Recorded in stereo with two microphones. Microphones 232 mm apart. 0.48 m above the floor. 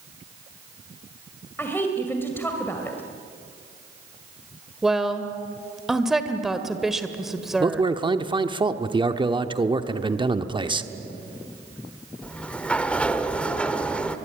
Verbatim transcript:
I hate even to talk about it. Well, on second thoughts, a bishop was absurd. Both were inclined to find fault with the archaeological work that had been done on the place.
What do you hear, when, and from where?
1.6 s a woman speaking: 10° left (ahead or behind), 2 m
4.8 s a woman speaking: centre (ahead or behind), 1.6 m
7.6 s a man speaking: 20° right (ahead or behind), 0.9 m
12.2 s a sliding door: 5° left (ahead or behind), 1.0 m